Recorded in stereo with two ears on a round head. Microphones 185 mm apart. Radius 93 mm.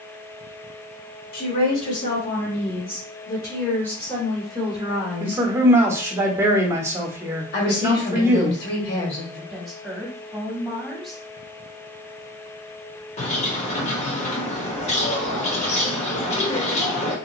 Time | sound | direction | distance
1.3 | a woman speaking | 50° left (ahead or behind) | 1.8 m
5.2 | a man speaking | 15° right (ahead or behind) | 1.1 m
7.5 | a woman speaking | 55° left (ahead or behind) | 1.7 m
9.5 | a woman speaking | centre (ahead or behind) | 1.2 m
13.2 | a bird | 35° left (ahead or behind) | 1.1 m